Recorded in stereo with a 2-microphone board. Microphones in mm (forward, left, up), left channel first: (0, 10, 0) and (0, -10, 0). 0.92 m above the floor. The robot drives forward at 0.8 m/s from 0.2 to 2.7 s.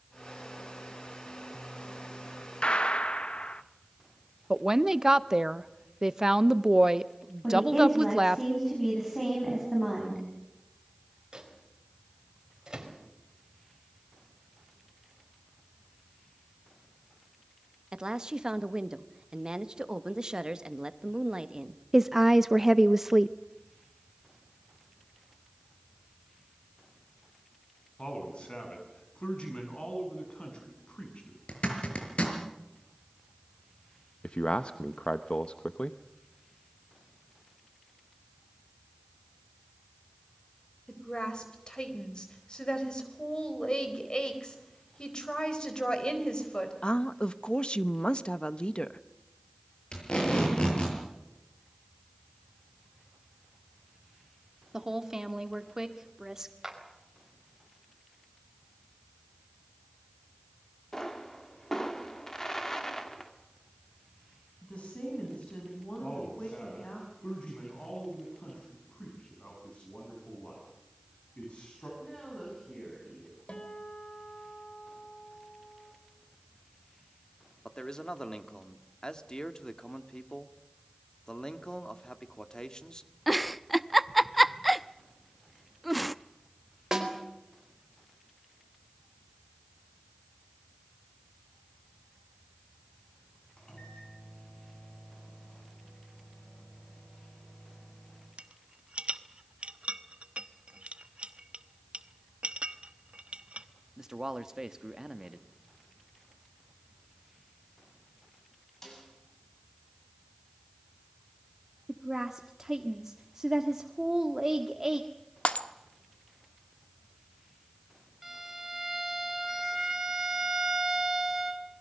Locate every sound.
2.6 s a gunshot: 60° left (ahead or behind), 1.0 m
4.5 s a woman speaking: 30° right (ahead or behind), 0.8 m
7.4 s a woman speaking: 5° left (ahead or behind), 6.5 m
11.3 s a microwave: 40° right (ahead or behind), 4 m
17.9 s a woman speaking: 40° right (ahead or behind), 1.2 m
21.9 s a woman speaking: 15° right (ahead or behind), 0.6 m
28.0 s a man speaking: 55° left (ahead or behind), 8 m
31.5 s a zipper: 75° left (ahead or behind), 5.5 m
34.2 s a man speaking: 55° left (ahead or behind), 0.8 m
40.9 s a woman speaking: 40° left (ahead or behind), 4.5 m
46.8 s a woman speaking: 55° left (ahead or behind), 0.9 m
49.9 s tape being pulled: 55° left (ahead or behind), 9 m
54.7 s a woman speaking: 30° right (ahead or behind), 2.5 m
56.6 s a clap: 15° right (ahead or behind), 4.5 m
60.9 s a pop: 25° left (ahead or behind), 2.5 m
64.6 s a woman speaking: 85° left, 6.5 m
66.0 s a man speaking: 70° left (ahead or behind), 9 m
72.0 s a woman speaking: 20° left (ahead or behind), 8.5 m
73.5 s a guitar: 65° left (ahead or behind), 4 m
77.7 s a man speaking: 40° left (ahead or behind), 1.8 m
83.3 s a giggle: centre (ahead or behind), 0.6 m
86.9 s a snare drum: 25° right (ahead or behind), 4 m
93.6 s a microwave: 65° left (ahead or behind), 8.5 m
98.4 s a rattle: 70° right (ahead or behind), 1.1 m
104.0 s a man speaking: 30° right (ahead or behind), 1.4 m
108.8 s a snare drum: 25° left (ahead or behind), 7.5 m
111.9 s a woman speaking: 25° right (ahead or behind), 1.5 m
115.5 s breaking glass: 85° left, 1.4 m
118.2 s a violin: 10° right (ahead or behind), 2 m